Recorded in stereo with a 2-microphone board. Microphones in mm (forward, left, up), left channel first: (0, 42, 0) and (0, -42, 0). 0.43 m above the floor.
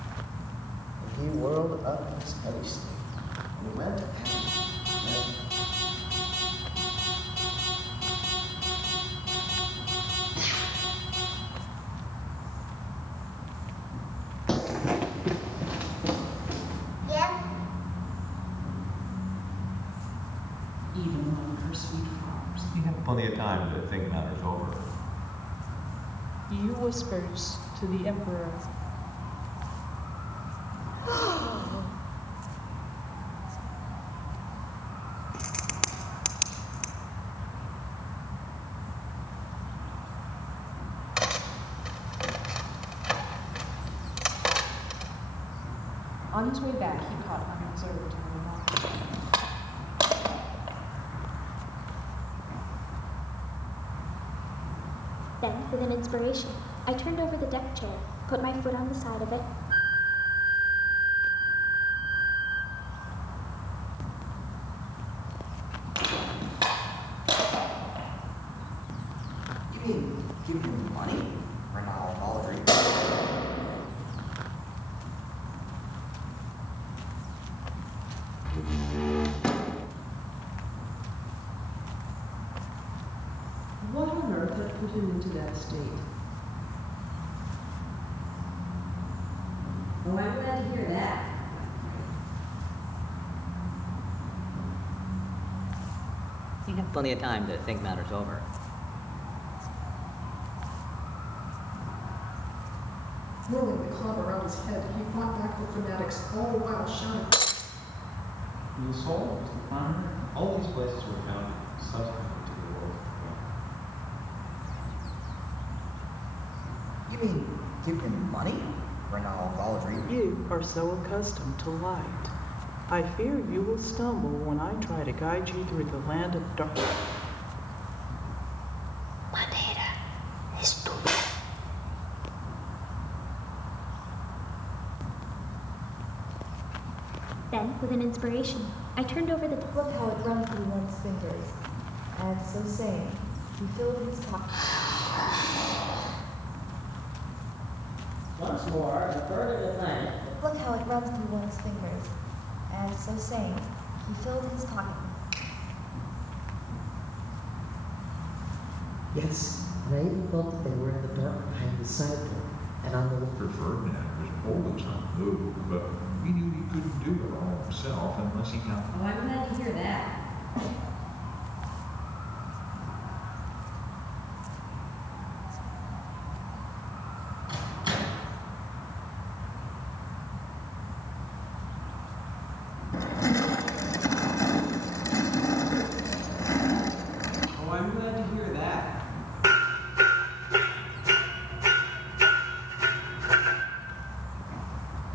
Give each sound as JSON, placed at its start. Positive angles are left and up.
{"t": 1.0, "sound": "a man speaking", "side_deg": -40, "distance_m": 1.7}
{"t": 4.2, "sound": "an alarm", "side_deg": 15, "distance_m": 9.0}
{"t": 10.3, "sound": "a gunshot", "side_deg": -15, "distance_m": 4.5}
{"t": 14.5, "sound": "footsteps", "side_deg": 10, "distance_m": 0.6}
{"t": 17.0, "sound": "a child speaking", "side_deg": -35, "distance_m": 2.5}
{"t": 20.9, "sound": "a woman speaking", "side_deg": -65, "distance_m": 4.0}
{"t": 22.7, "sound": "a man speaking", "side_deg": -40, "distance_m": 2.5}
{"t": 26.5, "sound": "a woman speaking", "side_deg": 0, "distance_m": 1.3}
{"t": 30.9, "sound": "a gasp", "side_deg": 35, "distance_m": 0.8}
{"t": 35.3, "sound": "a crack", "side_deg": 10, "distance_m": 0.7}
{"t": 41.2, "sound": "cutlery clinking", "side_deg": -5, "distance_m": 1.3}
{"t": 46.3, "sound": "a woman speaking", "side_deg": -65, "distance_m": 2.5}
{"t": 48.7, "sound": "crushing", "side_deg": -55, "distance_m": 1.2}
{"t": 55.4, "sound": "a woman speaking", "side_deg": 45, "distance_m": 1.0}
{"t": 59.7, "sound": "a flute", "side_deg": -75, "distance_m": 3.0}
{"t": 66.0, "sound": "crushing", "side_deg": -60, "distance_m": 3.5}
{"t": 69.7, "sound": "a man speaking", "side_deg": 40, "distance_m": 3.5}
{"t": 72.7, "sound": "a door slam", "side_deg": 55, "distance_m": 1.1}
{"t": 78.5, "sound": "a door slam", "side_deg": 10, "distance_m": 0.5}
{"t": 83.8, "sound": "a woman speaking", "side_deg": -70, "distance_m": 5.0}
{"t": 90.0, "sound": "a woman speaking", "side_deg": -35, "distance_m": 6.0}
{"t": 96.7, "sound": "a man speaking", "side_deg": -5, "distance_m": 0.8}
{"t": 103.5, "sound": "a woman speaking", "side_deg": -5, "distance_m": 7.0}
{"t": 107.3, "sound": "breaking glass", "side_deg": 65, "distance_m": 0.6}
{"t": 108.8, "sound": "a man speaking", "side_deg": -70, "distance_m": 3.5}
{"t": 110.3, "sound": "a man speaking", "side_deg": -60, "distance_m": 4.5}
{"t": 117.1, "sound": "a man speaking", "side_deg": -45, "distance_m": 2.0}
{"t": 120.1, "sound": "a woman speaking", "side_deg": 15, "distance_m": 1.1}
{"t": 126.8, "sound": "a gunshot", "side_deg": -75, "distance_m": 8.0}
{"t": 129.3, "sound": "whispering", "side_deg": -45, "distance_m": 1.2}
{"t": 131.0, "sound": "a crack", "side_deg": 10, "distance_m": 0.8}
{"t": 137.5, "sound": "a woman speaking", "side_deg": 10, "distance_m": 0.8}
{"t": 139.7, "sound": "a woman speaking", "side_deg": -40, "distance_m": 1.5}
{"t": 144.5, "sound": "a hiss", "side_deg": 50, "distance_m": 2.0}
{"t": 148.4, "sound": "a man speaking", "side_deg": -60, "distance_m": 5.0}
{"t": 150.4, "sound": "a woman speaking", "side_deg": -45, "distance_m": 2.0}
{"t": 155.3, "sound": "a finger snap", "side_deg": -70, "distance_m": 2.5}
{"t": 159.1, "sound": "a man speaking", "side_deg": -25, "distance_m": 1.8}
{"t": 163.4, "sound": "a man speaking", "side_deg": -5, "distance_m": 4.5}
{"t": 168.9, "sound": "a woman speaking", "side_deg": 5, "distance_m": 9.0}
{"t": 170.6, "sound": "a snare drum", "side_deg": -55, "distance_m": 6.5}
{"t": 177.5, "sound": "a microwave", "side_deg": -65, "distance_m": 3.5}
{"t": 182.9, "sound": "crushing", "side_deg": 35, "distance_m": 0.9}
{"t": 187.6, "sound": "a woman speaking", "side_deg": -70, "distance_m": 3.0}
{"t": 189.4, "sound": "hammering", "side_deg": -40, "distance_m": 1.1}